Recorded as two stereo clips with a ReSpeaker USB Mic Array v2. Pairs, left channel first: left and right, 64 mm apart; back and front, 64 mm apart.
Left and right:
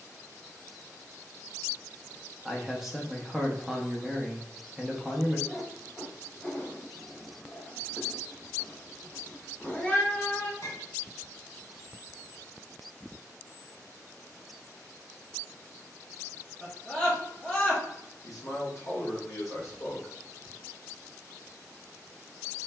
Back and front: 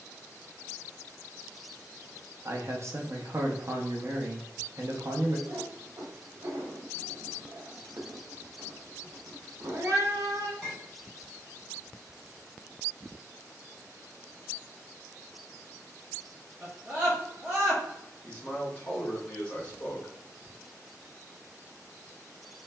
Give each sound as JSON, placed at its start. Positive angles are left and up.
{"t": 2.5, "sound": "a man speaking", "azimuth_deg": -5, "distance_m": 0.8}
{"t": 5.5, "sound": "a cat meowing", "azimuth_deg": 20, "distance_m": 0.8}
{"t": 10.6, "sound": "a clink", "azimuth_deg": 100, "distance_m": 1.9}
{"t": 16.6, "sound": "a scream", "azimuth_deg": 30, "distance_m": 1.0}
{"t": 18.2, "sound": "a man speaking", "azimuth_deg": 115, "distance_m": 1.4}